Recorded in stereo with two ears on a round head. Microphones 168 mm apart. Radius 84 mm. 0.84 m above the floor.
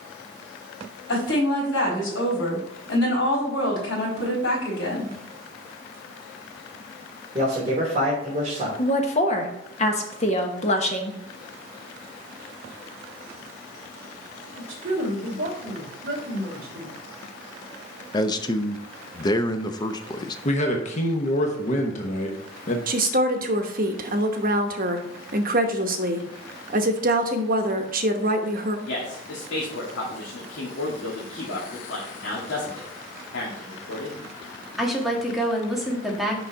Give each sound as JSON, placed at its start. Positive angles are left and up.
{"t": 1.1, "sound": "a woman speaking", "side_deg": 60, "distance_m": 4.0}
{"t": 7.3, "sound": "a man speaking", "side_deg": -30, "distance_m": 3.0}
{"t": 8.8, "sound": "a woman speaking", "side_deg": 35, "distance_m": 1.2}
{"t": 14.6, "sound": "a man speaking", "side_deg": -45, "distance_m": 2.5}
{"t": 18.1, "sound": "a man speaking", "side_deg": 20, "distance_m": 0.6}
{"t": 20.4, "sound": "a man speaking", "side_deg": 40, "distance_m": 1.1}
{"t": 22.9, "sound": "a woman speaking", "side_deg": -50, "distance_m": 0.9}
{"t": 28.9, "sound": "a man speaking", "side_deg": 65, "distance_m": 2.0}
{"t": 34.8, "sound": "a woman speaking", "side_deg": 0, "distance_m": 1.5}